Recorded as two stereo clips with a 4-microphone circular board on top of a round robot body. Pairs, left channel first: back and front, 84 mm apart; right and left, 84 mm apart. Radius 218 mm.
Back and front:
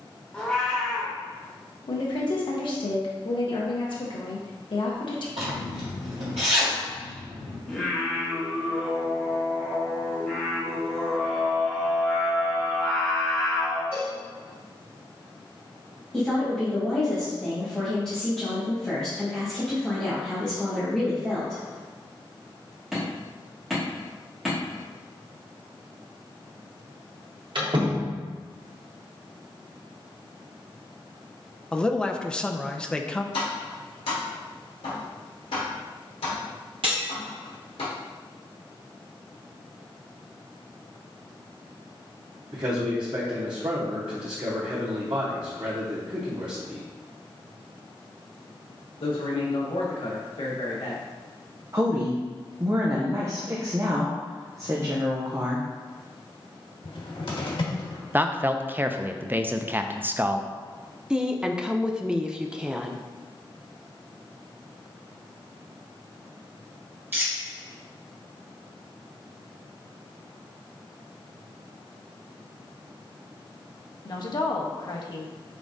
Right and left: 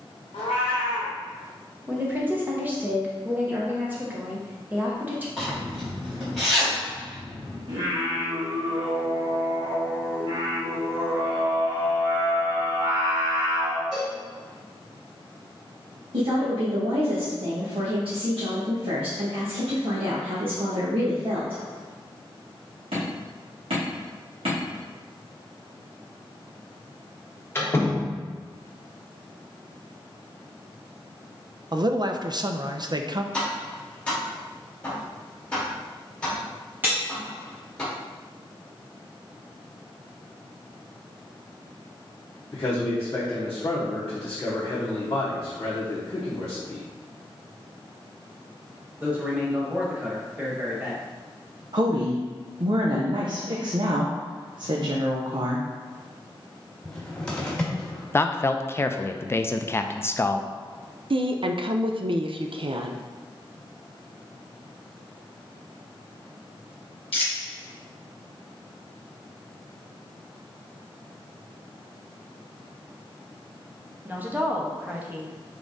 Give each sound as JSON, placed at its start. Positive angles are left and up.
{"t": 0.3, "sound": "a cat meowing", "azimuth_deg": -100, "distance_m": 0.7}
{"t": 1.9, "sound": "a woman speaking", "azimuth_deg": 160, "distance_m": 0.9}
{"t": 5.4, "sound": "a zipper", "azimuth_deg": 0, "distance_m": 0.6}
{"t": 7.7, "sound": "singing", "azimuth_deg": 90, "distance_m": 1.8}
{"t": 13.9, "sound": "a cowbell", "azimuth_deg": -175, "distance_m": 0.8}
{"t": 16.1, "sound": "a woman speaking", "azimuth_deg": 95, "distance_m": 1.3}
{"t": 22.9, "sound": "hammering", "azimuth_deg": 90, "distance_m": 1.9}
{"t": 27.6, "sound": "a door slam", "azimuth_deg": -25, "distance_m": 1.2}
{"t": 31.7, "sound": "a man speaking", "azimuth_deg": 105, "distance_m": 0.6}
{"t": 33.3, "sound": "tapping", "azimuth_deg": -170, "distance_m": 1.1}
{"t": 36.8, "sound": "cutlery clinking", "azimuth_deg": 20, "distance_m": 0.9}
{"t": 42.5, "sound": "a man speaking", "azimuth_deg": -40, "distance_m": 0.9}
{"t": 49.0, "sound": "a man speaking", "azimuth_deg": 160, "distance_m": 1.4}
{"t": 51.7, "sound": "a woman speaking", "azimuth_deg": 60, "distance_m": 0.6}
{"t": 56.8, "sound": "a cupboard door", "azimuth_deg": -170, "distance_m": 1.4}
{"t": 58.1, "sound": "a man speaking", "azimuth_deg": -50, "distance_m": 0.6}
{"t": 61.1, "sound": "a woman speaking", "azimuth_deg": 80, "distance_m": 0.6}
{"t": 67.1, "sound": "a dropped coin", "azimuth_deg": -65, "distance_m": 1.1}
{"t": 74.0, "sound": "a woman speaking", "azimuth_deg": 155, "distance_m": 1.1}